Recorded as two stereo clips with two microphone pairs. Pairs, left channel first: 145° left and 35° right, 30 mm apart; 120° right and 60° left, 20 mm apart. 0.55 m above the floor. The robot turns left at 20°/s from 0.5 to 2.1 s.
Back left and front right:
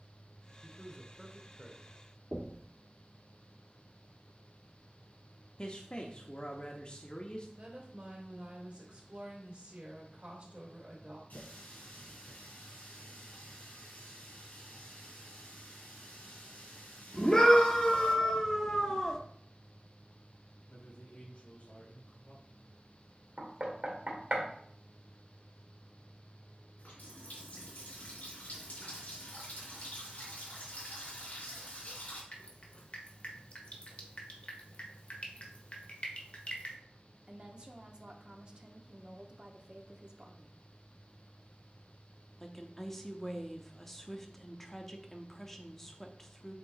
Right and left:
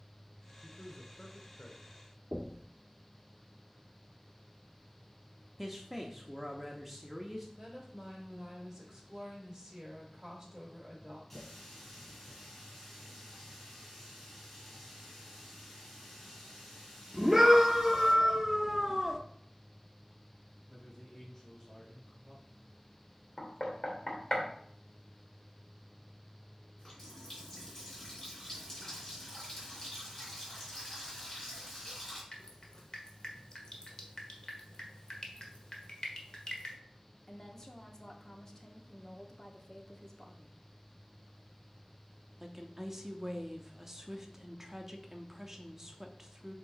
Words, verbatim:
He proves a perfect church. His face wore a rather serious. None of mine when I was exploring the Sierra crossed over a dock. Sir Lancelot promised him he knolled by the faith of his body. Like an icy wave, a swift and tragic impression swept through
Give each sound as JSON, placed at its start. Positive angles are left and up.
{"t": 0.6, "sound": "a man speaking", "azimuth_deg": -90, "distance_m": 1.6}
{"t": 2.3, "sound": "knocking", "azimuth_deg": 10, "distance_m": 1.2}
{"t": 5.6, "sound": "a man speaking", "azimuth_deg": 140, "distance_m": 0.8}
{"t": 7.6, "sound": "a woman speaking", "azimuth_deg": -10, "distance_m": 3.0}
{"t": 11.3, "sound": "a running tap", "azimuth_deg": 155, "distance_m": 4.0}
{"t": 17.1, "sound": "a scream", "azimuth_deg": 110, "distance_m": 1.0}
{"t": 20.7, "sound": "a man speaking", "azimuth_deg": 175, "distance_m": 4.0}
{"t": 23.4, "sound": "knocking", "azimuth_deg": -70, "distance_m": 1.4}
{"t": 26.8, "sound": "a running tap", "azimuth_deg": 175, "distance_m": 4.5}
{"t": 32.3, "sound": "dripping", "azimuth_deg": -170, "distance_m": 1.3}
{"t": 37.3, "sound": "a woman speaking", "azimuth_deg": -70, "distance_m": 1.0}
{"t": 42.4, "sound": "a woman speaking", "azimuth_deg": 90, "distance_m": 0.8}